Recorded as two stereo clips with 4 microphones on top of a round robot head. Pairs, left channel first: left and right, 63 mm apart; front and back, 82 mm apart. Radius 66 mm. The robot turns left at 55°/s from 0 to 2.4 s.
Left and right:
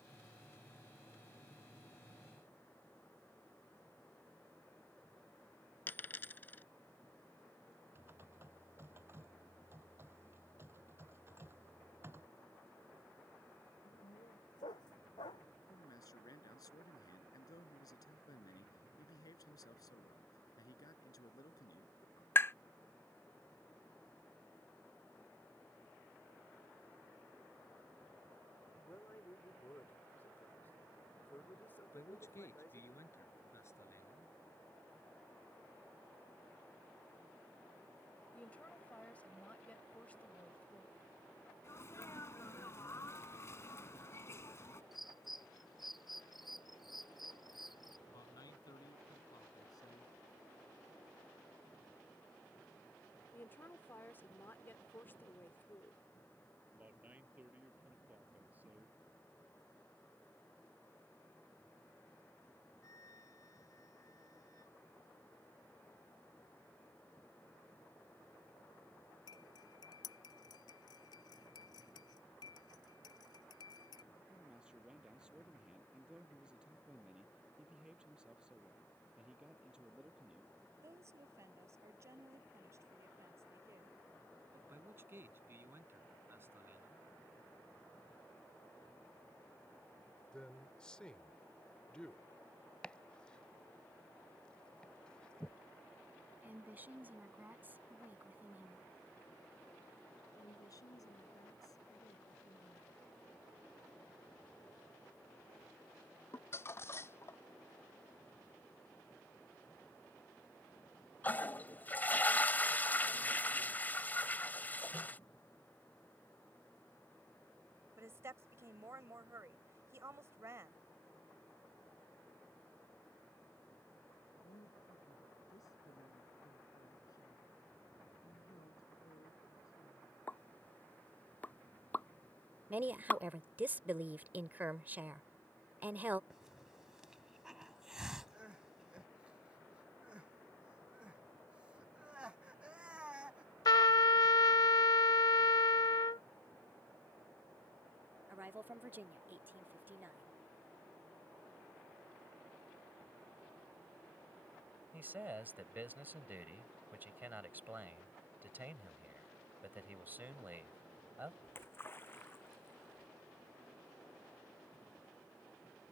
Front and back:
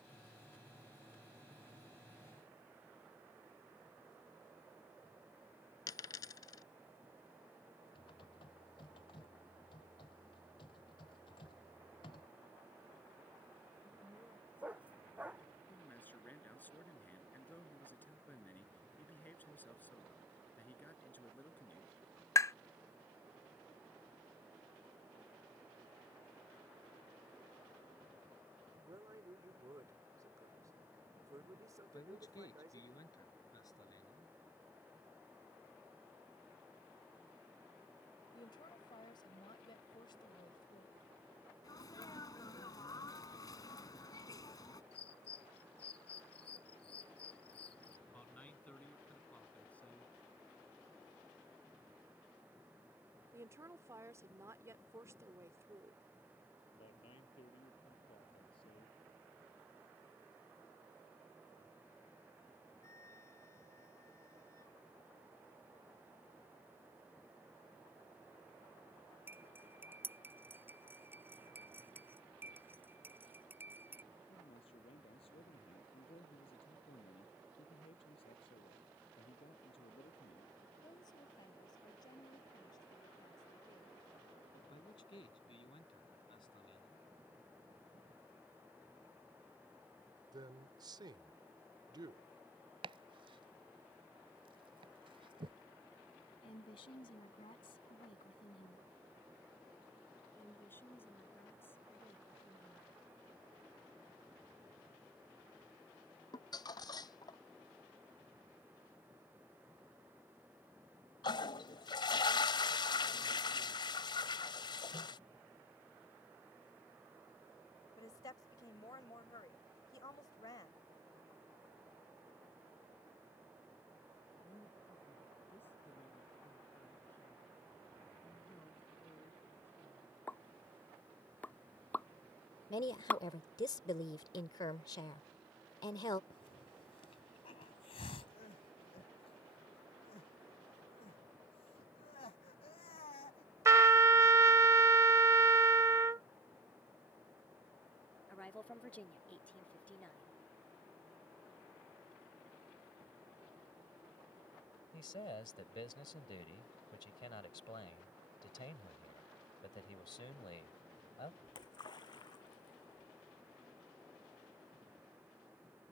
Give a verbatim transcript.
Master ran down sword in hand, and though he was attacked by many, he behaved himself so well that he got into a little canoe. Well, I knew you would, said the master. For it would be something. By which gate do you enter, Master Langley? The internal fires have not yet forced the way through. About nine thirty o'clock, I'd say. The internal fires have not yet forced their way through. About nine thirty or ten o'clock, I'd say. Ran down sword in hand, and though he was attacked by many, he behaved himself so well that he got into a little canoe. Those who offend us are generally punished for the offense they did. By which gate do you enter, Master Langley? Then sing. Do. Ambitions and regrets awake within him. Ambitions and regrets awake within him. But his steps became more and more hurried. He almost ran. Many, however, disbelieved in Kerm Sher and held Arrival from Virginia, eighteen fifty-nine. He says that business and duty, which he cannot explain, detain him here, but that he will soon leave. Oh.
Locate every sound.
5.9 s a dropped coin: 35° left
8.0 s typing on a keyboard: 40° right
13.8 s a dog barking: 110° left
15.7 s a man speaking: 70° left
22.4 s tapping: 45° left
28.7 s a man speaking: 145° left
31.9 s a man speaking: 45° left
38.3 s a woman speaking: 25° left
41.6 s a sneeze: 45° left
44.9 s a bird: 5° right
48.1 s a man speaking: 75° left
53.3 s a woman speaking: 140° left
56.7 s a man speaking: 25° right
62.8 s a flute: 55° left
69.3 s cutlery clinking: 115° left
74.3 s a man speaking: 15° right
80.8 s a woman speaking: 50° right
84.7 s a man speaking: 40° right
90.3 s a man speaking: 165° left
92.8 s chopping: 170° left
96.4 s a woman speaking: 30° right
100.3 s a woman speaking: 65° left
106.3 s crumpling: 40° left
111.2 s a toilet flushing: 30° left
118.0 s a woman speaking: 45° right
124.4 s a woman speaking: 65° left
130.3 s a pop: 55° left
132.7 s a woman speaking: 30° right
136.3 s a hiss: 10° right
138.3 s crying: 20° right
143.7 s a trumpet: 125° left
148.3 s a woman speaking: 60° right
154.9 s a man speaking: 30° right
161.4 s a splash: 35° left